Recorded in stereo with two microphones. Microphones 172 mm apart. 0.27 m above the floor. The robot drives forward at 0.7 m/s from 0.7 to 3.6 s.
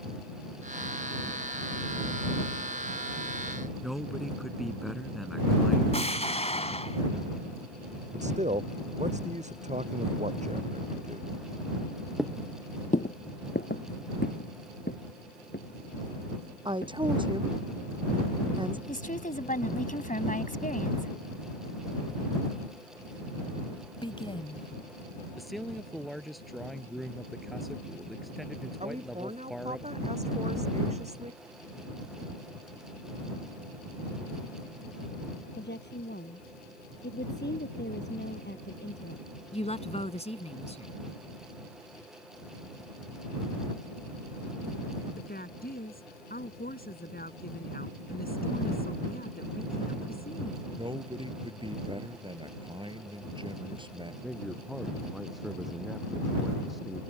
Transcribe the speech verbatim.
Nobody could be better than a client. Still, what's the use of talking of what, Joe? I told you. And his truth is abundantly confirmed by experience. Begin. The ceiling of the largest drawing room of the Casa Gould extended its Are white level now, far Papa? up. Asked Horace anxiously. Objection one. It would seem that there is no active internet. You left Vaux this evening, monsieur. The fact is, our course is about giving out, and the storm is so bad that we can't proceed. Nobody could be better than a kind and generous man. Beg your pardon, might serve as a napkin for the Steve.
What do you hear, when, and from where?
3.8 s a man speaking: centre (ahead or behind)
5.9 s an explosion: 40° left (ahead or behind)
8.1 s a man speaking: 40° right (ahead or behind)
12.2 s footsteps: centre (ahead or behind); by 17.6 s 70° left (ahead or behind)
16.6 s a woman speaking: 30° right (ahead or behind)
18.9 s a woman speaking: 50° left (ahead or behind)
24.0 s a woman speaking: 30° left (ahead or behind)
25.4 s a man speaking: centre (ahead or behind)
28.8 s a woman speaking: 40° right (ahead or behind)
35.6 s a woman speaking: 80° left
39.5 s a woman speaking: 40° left (ahead or behind)
45.2 s a woman speaking: 65° left (ahead or behind)
50.8 s a man speaking: 30° right (ahead or behind)
54.2 s a man speaking: centre (ahead or behind)